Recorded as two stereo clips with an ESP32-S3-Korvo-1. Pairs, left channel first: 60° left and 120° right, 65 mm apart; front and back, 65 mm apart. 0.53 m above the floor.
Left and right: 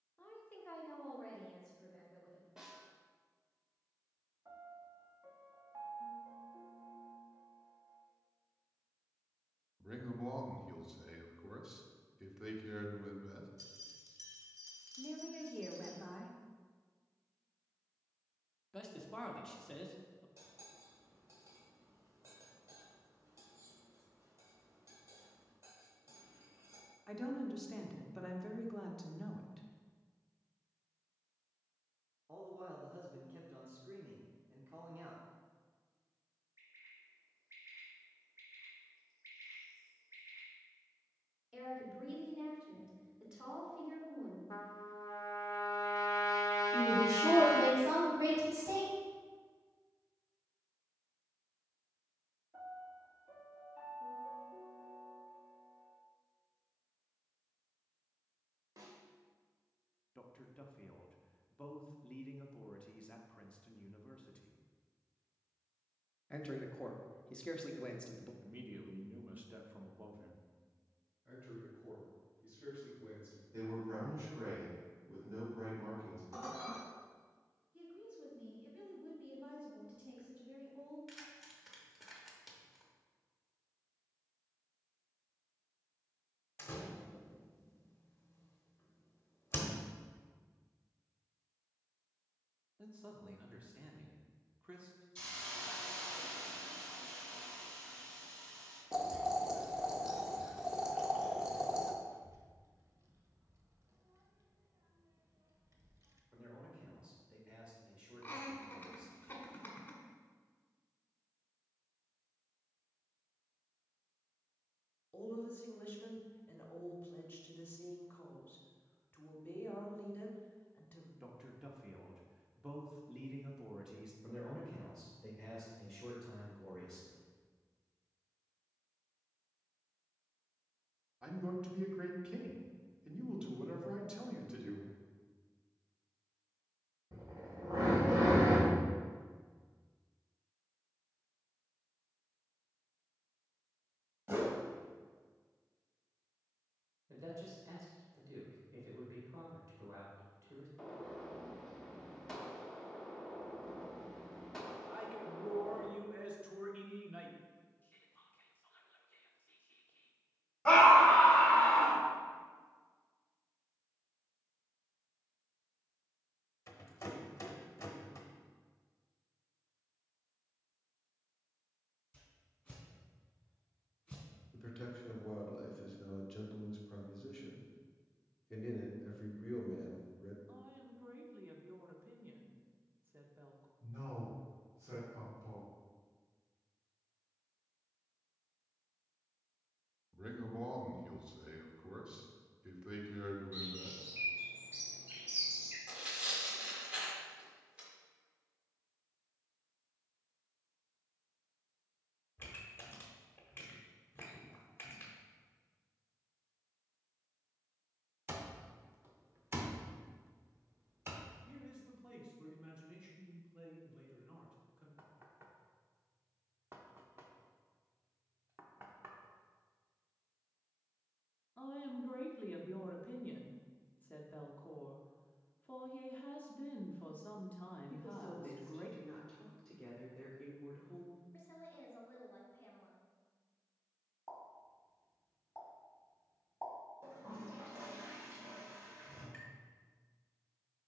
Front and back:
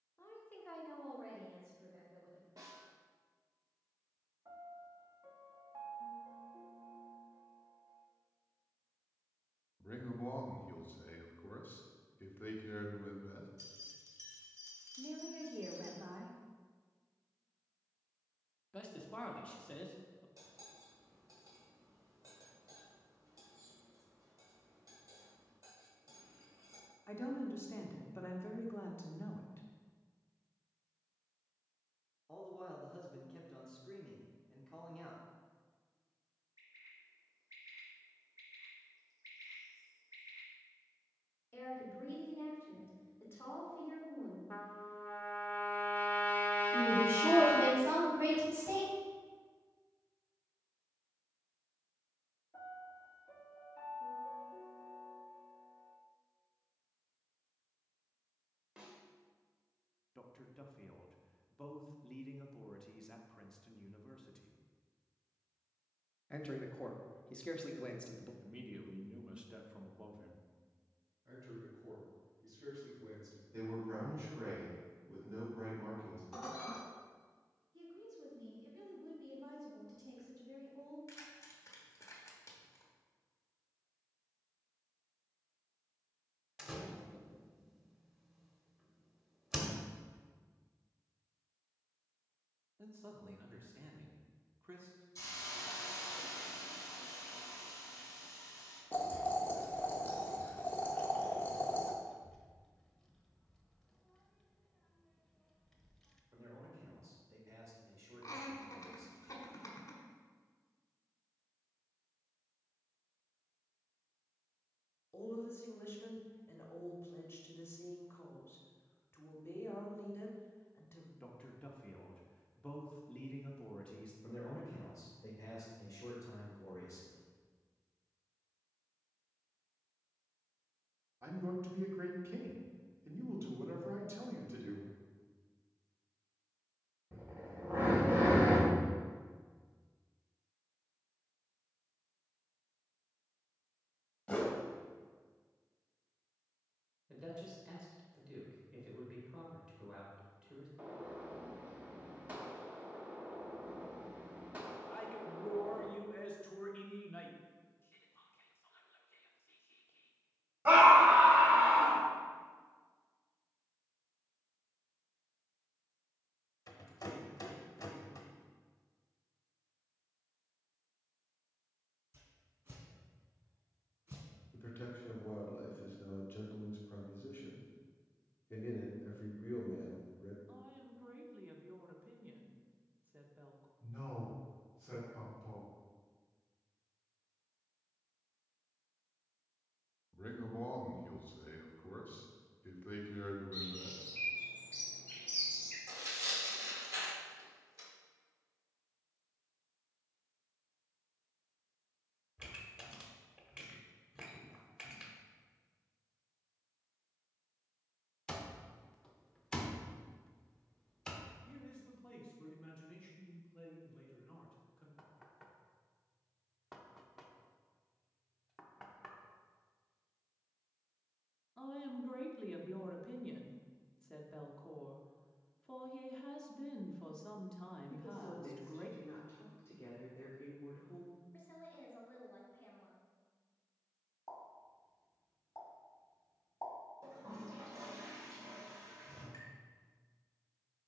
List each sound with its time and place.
0.2 s a woman speaking: 5° left, 1.3 m; by 2.5 s 145° left, 2.5 m
2.6 s a snare drum: 160° left, 1.2 m
4.5 s a piano: 160° right, 0.9 m
9.8 s a man speaking: 40° right, 0.8 m
13.6 s keys jangling: 145° right, 0.9 m
15.0 s a woman speaking: 150° left, 1.0 m
18.7 s a man speaking: straight ahead, 0.7 m
20.4 s cutlery clinking: 160° right, 1.8 m
27.1 s a woman speaking: 25° right, 0.9 m
32.3 s a man speaking: 75° right, 0.9 m
36.6 s a bird: 165° right, 3 m
41.5 s a woman speaking: 45° right, 2 m
44.5 s a trumpet: 55° left, 0.6 m
46.7 s a woman speaking: 140° right, 3 m
52.5 s a piano: 55° right, 2.5 m
58.8 s a snare drum: 105° right, 1.3 m
60.1 s a man speaking: 60° left, 0.6 m
66.3 s a man speaking: 25° left, 0.6 m
68.4 s a man speaking: 125° right, 0.7 m
71.2 s a man speaking: 175° left, 3 m
73.5 s a man speaking: 150° right, 1.9 m
76.3 s dishes clattering: 80° right, 2.5 m
77.7 s a woman speaking: 170° left, 2.5 m
81.1 s keys jangling: 30° right, 1.1 m
86.6 s a door slam: 100° left, 1.0 m
92.8 s a man speaking: 170° right, 0.7 m
95.2 s a hiss: 15° right, 2 m
98.9 s boiling: 45° right, 0.8 m
102.0 s a child speaking: 85° right, 1.1 m
106.3 s a man speaking: 170° left, 2.0 m
108.2 s laughter: 5° left, 1.4 m
115.1 s a woman speaking: 15° left, 1.1 m
121.2 s a man speaking: 55° right, 0.7 m
124.2 s a man speaking: 25° right, 1.6 m
131.2 s a man speaking: 170° left, 1.2 m
137.1 s a drill: 130° right, 2.5 m
144.3 s a whoosh: 70° right, 1.1 m
147.1 s a man speaking: 105° right, 2.5 m
150.8 s a gunshot: 135° left, 0.9 m
154.9 s a man speaking: 60° right, 0.9 m
157.8 s whispering: 20° left, 0.8 m
160.7 s a scream: 135° left, 2 m
166.7 s a rattle: 20° left, 0.9 m
172.1 s a whoosh: 135° left, 2.5 m
174.5 s a man speaking: 15° right, 1.4 m
180.5 s a woman speaking: 140° right, 0.8 m
183.8 s a man speaking: 100° right, 3 m
190.1 s a man speaking: 50° right, 1.0 m
193.5 s a bird: 65° right, 1.8 m
195.9 s tearing paper: 175° left, 1.4 m
202.4 s a pop: 105° left, 1.1 m
208.3 s an alarm clock: 80° right, 0.8 m
211.5 s a man speaking: 60° right, 1.4 m
215.0 s knocking: 95° right, 0.7 m
221.6 s a woman speaking: 60° left, 0.7 m
227.9 s a woman speaking: 15° right, 1.3 m
231.3 s a woman speaking: 30° left, 1.3 m
234.3 s a pop: straight ahead, 1.6 m
237.0 s a toilet flushing: 160° right, 2 m
239.3 s tapping: 10° right, 1.2 m